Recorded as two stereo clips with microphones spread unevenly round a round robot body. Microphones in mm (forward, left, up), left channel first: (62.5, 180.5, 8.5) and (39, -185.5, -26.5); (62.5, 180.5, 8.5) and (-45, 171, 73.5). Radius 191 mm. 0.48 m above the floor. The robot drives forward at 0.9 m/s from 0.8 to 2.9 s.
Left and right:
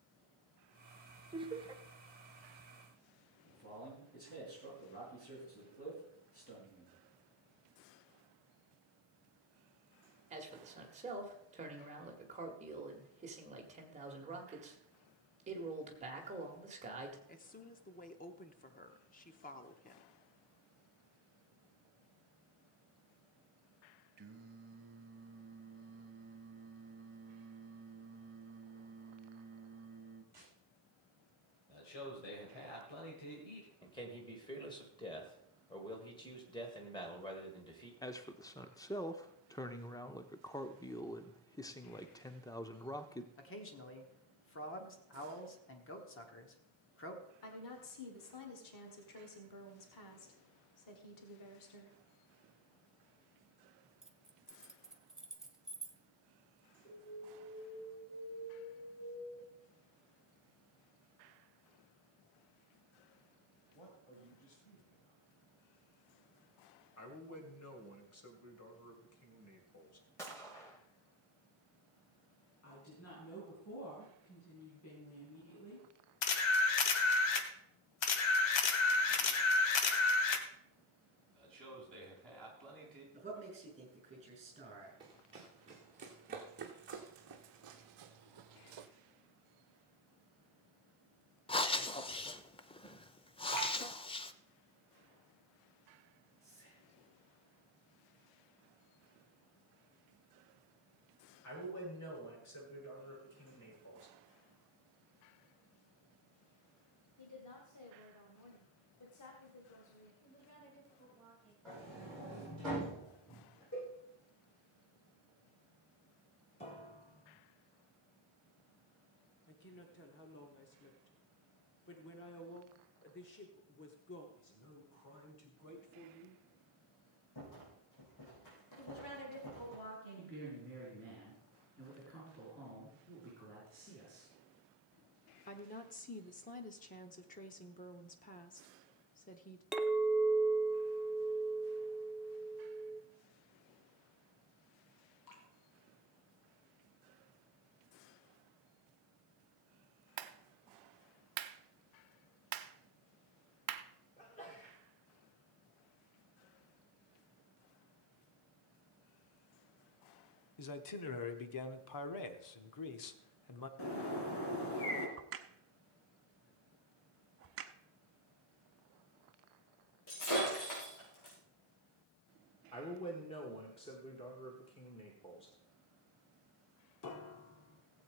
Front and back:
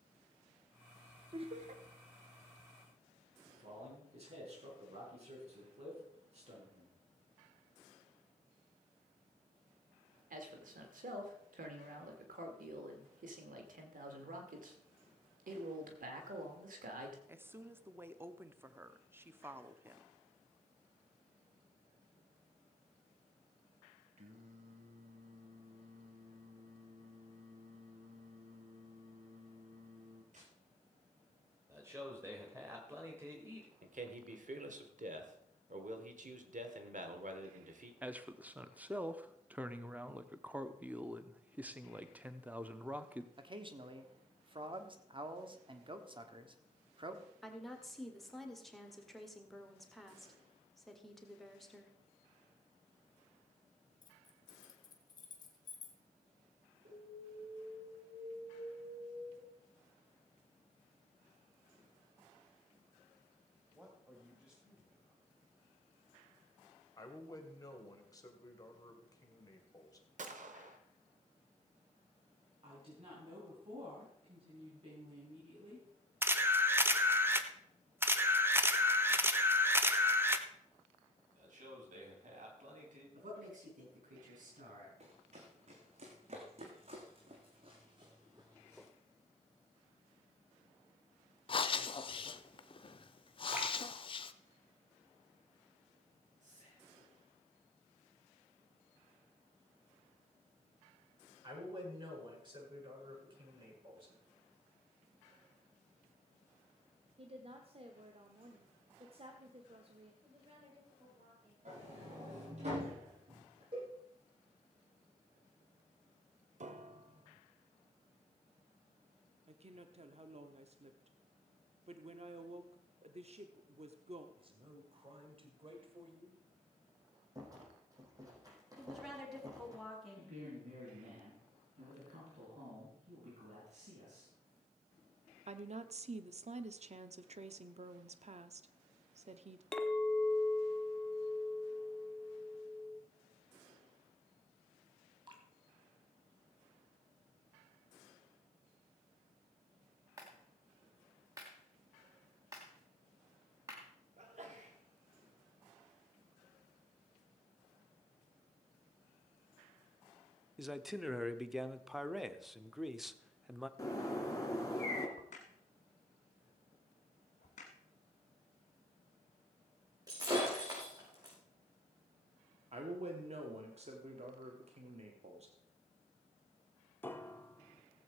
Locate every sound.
1.3 s laughter: 120° right, 0.9 m; by 1.8 s 160° right, 1.0 m
3.5 s a man speaking: 155° left, 6 m
10.3 s a man speaking: 160° right, 1.7 m
17.3 s a woman speaking: 50° left, 0.7 m
24.2 s singing: 160° right, 0.6 m
30.3 s tapping: straight behind, 7.5 m
31.7 s a man speaking: 105° left, 2 m
33.8 s a man speaking: 165° left, 1.7 m
38.0 s a man speaking: 5° left, 0.7 m
43.4 s a man speaking: 115° left, 1.4 m
47.4 s a woman speaking: 65° left, 1.9 m
54.0 s keys jangling: 10° right, 1.1 m
56.9 s an alarm: 175° right, 7.5 m
63.7 s a man speaking: 95° left, 3 m
67.0 s a man speaking: 35° left, 2.5 m
70.2 s a gunshot: 170° left, 1.2 m
72.6 s a woman speaking: 145° left, 4.5 m
76.2 s a camera shutter: 95° left, 1.2 m
81.3 s a man speaking: 175° left, 4 m
83.1 s a man speaking: 165° right, 6 m
85.0 s running footsteps: 175° right, 2.5 m; by 88.9 s 100° right, 1.1 m
91.5 s breathing: 10° left, 0.6 m
93.5 s dripping: 110° left, 4 m
96.4 s whispering: 170° left, 7 m
101.4 s a man speaking: 135° left, 8.5 m
107.2 s a woman speaking: 130° left, 1.3 m
110.2 s a woman speaking: 145° left, 8.5 m
111.7 s a sliding door: 175° left, 8 m
113.7 s a cowbell: 150° left, 8 m
116.6 s a piano: 160° left, 1.0 m
119.5 s a woman speaking: 135° left, 0.9 m
124.4 s a man speaking: 130° left, 2.5 m
127.3 s a rattle: 130° left, 5 m
128.8 s a woman speaking: 85° left, 5 m
130.2 s a man speaking: 170° left, 5 m
135.5 s a woman speaking: 145° left, 0.7 m
139.7 s a clink: 15° right, 0.6 m
145.3 s dripping: 130° left, 2 m
150.2 s a clap: 85° right, 0.8 m
154.2 s a sneeze: 155° left, 1.4 m
160.6 s a man speaking: 65° left, 1.0 m
163.8 s a bird: 65° left, 2.5 m
165.2 s a crack: 35° right, 0.9 m
170.1 s breaking glass: 130° left, 5.5 m
172.7 s a man speaking: 155° left, 1.4 m
177.0 s a piano: 40° left, 1.0 m